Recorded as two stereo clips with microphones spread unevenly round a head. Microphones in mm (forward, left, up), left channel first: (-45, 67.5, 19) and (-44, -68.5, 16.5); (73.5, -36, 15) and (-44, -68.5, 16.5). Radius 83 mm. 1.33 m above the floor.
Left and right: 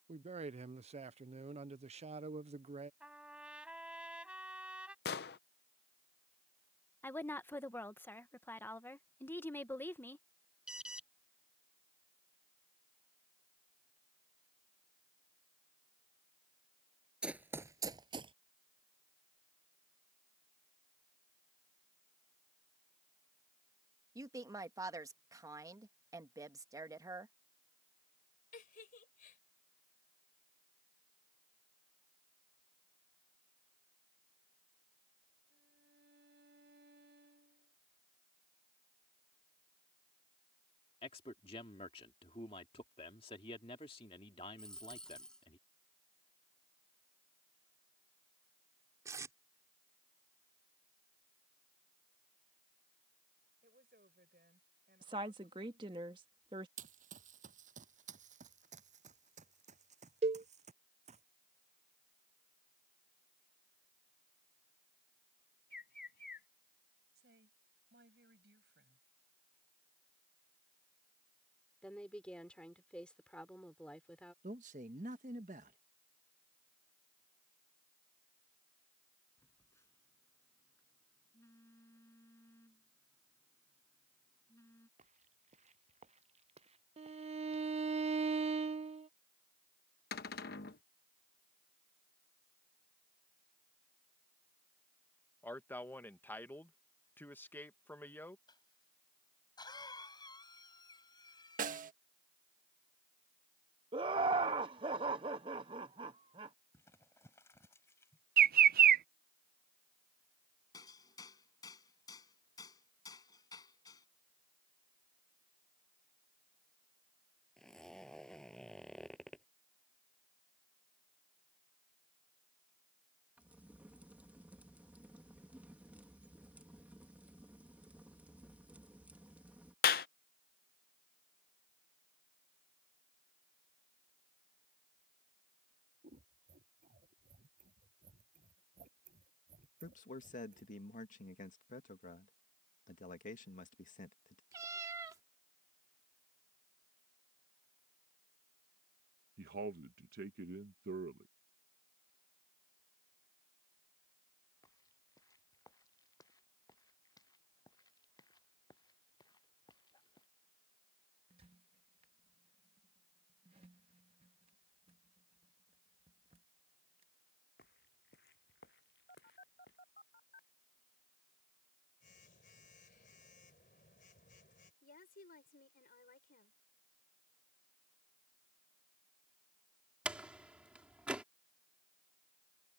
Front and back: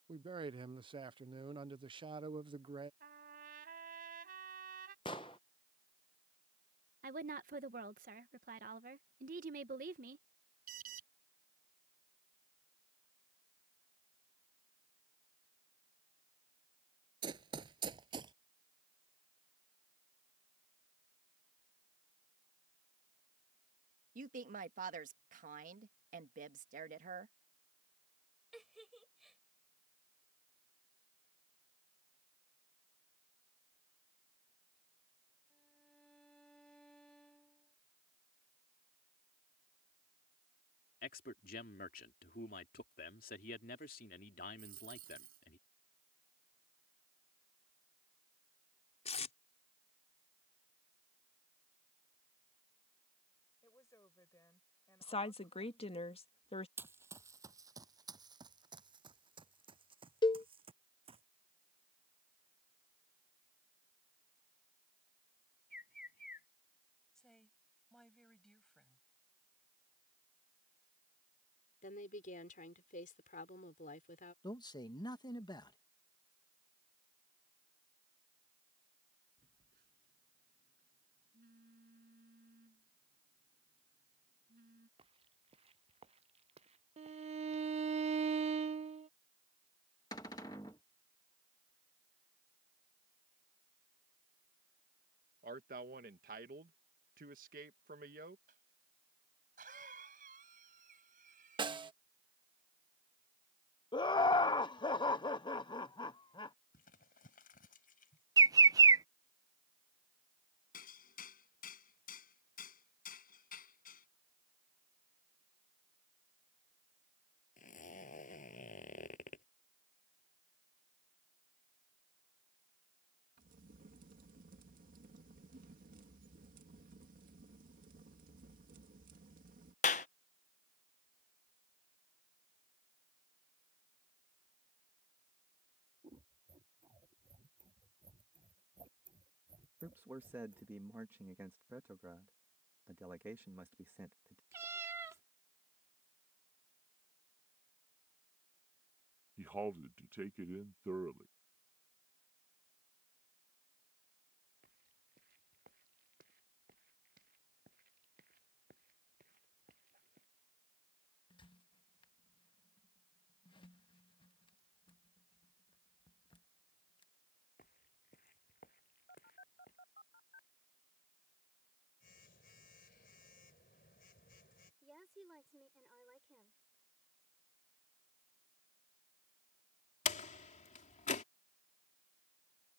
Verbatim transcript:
We buried him this afternoon under the shadow of the grave. I would not for the world, sir, replied Oliver. Indeed, you may believe me. You think my father's kind? And Bibb stared at her. Expert gem merchant to whom I took them said he had never seen any diamonds like them, and he It was over then. And besides the great dinners, there were Say, my very dear friend. Then they began trying to face the problem of life without... Don't say nothing about it. Art thou one entitled to escape from a yoke? Troops were said to be marching against Petrograd. A delegation must be sent to... He halted to take it in thoroughly. He likes me and I like him.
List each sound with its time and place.
0.1 s a man speaking: 120° right
3.0 s a trumpet: 170° right
5.0 s an explosion: 80° left
7.0 s a woman speaking: 165° left
10.7 s an alarm: 175° right
17.2 s running footsteps: 170° right; by 18.3 s 130° right
24.1 s a woman speaking: 155° right
28.5 s a giggle: 105° left
35.5 s a violin: 70° right
41.0 s a man speaking: 30° left
44.6 s a dropped coin: 175° left
49.0 s tape being pulled: 15° right
53.6 s a woman speaking: 50° right
55.0 s a woman speaking: 25° right
56.8 s running footsteps: 95° right; by 61.2 s 125° right
60.2 s a cowbell: 35° right
65.7 s a bird: 50° left
67.2 s a woman speaking: 70° right
71.8 s a woman speaking: 5° left
74.4 s a man speaking: 40° right
79.4 s a phone buzzing: 160° left
85.0 s footsteps: 125° right; by 87.6 s 135° right
87.0 s a violin: 130° right
90.1 s a cupboard door: 85° left
95.4 s a man speaking: 165° left
98.5 s a cough: 150° left
101.6 s a snare drum: 115° right
103.9 s laughter: 35° right
106.7 s crumpling: 15° left
108.4 s a bird: 100° right
110.7 s hammering: 20° left
117.6 s a zipper: 5° left
123.4 s a crack: 170° right
129.8 s a clap: 60° left
136.0 s scissors: 115° right
139.8 s a man speaking: 115° left
144.5 s a cat meowing: 130° right
149.4 s a man speaking: 90° right
154.6 s footsteps: 155° left; by 160.3 s 150° left
161.3 s a squeak: 30° right
167.6 s footsteps: 60° left
169.1 s a phone buzzing: 45° left
174.8 s a woman speaking: 105° left
180.1 s a door slam: 5° right